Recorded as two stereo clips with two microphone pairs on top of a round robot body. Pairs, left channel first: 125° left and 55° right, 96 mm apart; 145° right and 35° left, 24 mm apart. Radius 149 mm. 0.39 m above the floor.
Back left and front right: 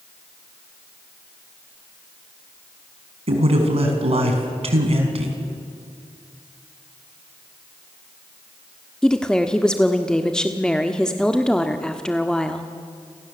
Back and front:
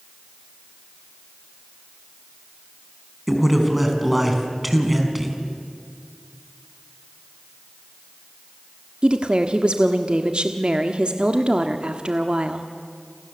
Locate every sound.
3.3 s a man speaking: 55° right, 5 m
9.0 s a woman speaking: 50° left, 1.5 m